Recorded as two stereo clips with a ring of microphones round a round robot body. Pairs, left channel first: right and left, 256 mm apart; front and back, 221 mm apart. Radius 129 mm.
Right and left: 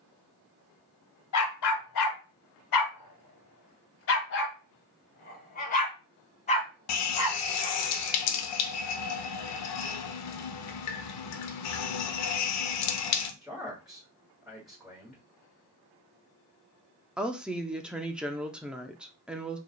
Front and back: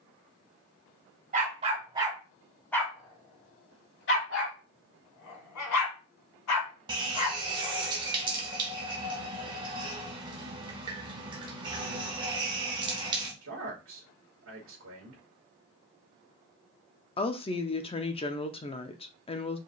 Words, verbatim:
Sharks! I exclaimed. I'll see the Attorney General tonight, and we'll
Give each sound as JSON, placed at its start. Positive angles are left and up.
{"t": 1.3, "sound": "a dog barking", "azimuth_deg": -120, "distance_m": 1.3}
{"t": 6.9, "sound": "a running tap", "azimuth_deg": -110, "distance_m": 0.8}
{"t": 13.4, "sound": "a man speaking", "azimuth_deg": 180, "distance_m": 1.7}
{"t": 17.2, "sound": "a woman speaking", "azimuth_deg": 10, "distance_m": 0.7}